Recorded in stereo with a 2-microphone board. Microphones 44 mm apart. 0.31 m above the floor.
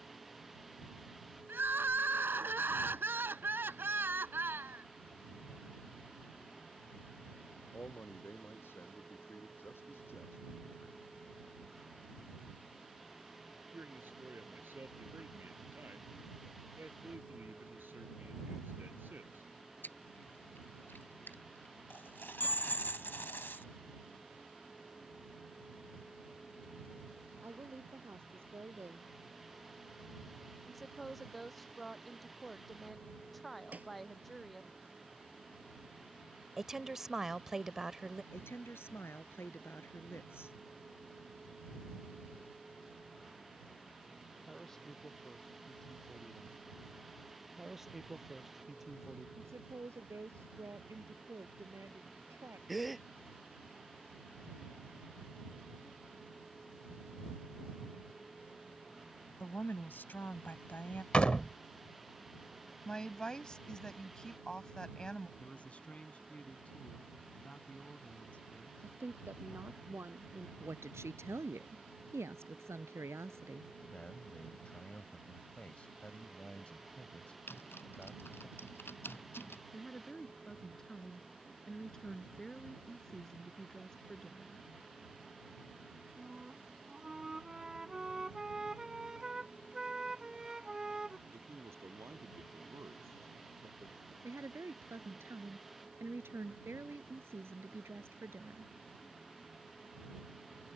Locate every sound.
1.5 s crying: 55° right (ahead or behind)
7.7 s a man speaking: 55° left (ahead or behind)
13.7 s a man speaking: 50° right (ahead or behind)
19.8 s chewing: 50° left (ahead or behind)
21.9 s a dropped coin: 50° left (ahead or behind)
27.4 s a woman speaking: 60° right (ahead or behind)
30.7 s a woman speaking: centre (ahead or behind)
33.7 s a snare drum: 35° right (ahead or behind)
36.6 s a woman speaking: 10° right (ahead or behind)
38.3 s a woman speaking: 60° left (ahead or behind)
44.4 s a man speaking: 10° left (ahead or behind)
47.5 s a man speaking: 5° right (ahead or behind)
49.4 s a woman speaking: 80° right
52.7 s a gasp: centre (ahead or behind)
59.4 s a woman speaking: 50° left (ahead or behind)
61.1 s a door slam: 25° left (ahead or behind)
62.9 s a woman speaking: 15° left (ahead or behind)
65.4 s a man speaking: 30° left (ahead or behind)
68.8 s a woman speaking: 60° right (ahead or behind)
70.6 s a woman speaking: 75° right (ahead or behind)
73.9 s a man speaking: 30° left (ahead or behind)
77.5 s typing on a keyboard: 55° left (ahead or behind)
79.7 s a woman speaking: 10° left (ahead or behind)
86.2 s a flute: 15° right (ahead or behind)
91.3 s a man speaking: 75° right (ahead or behind)
94.2 s a woman speaking: 65° right (ahead or behind)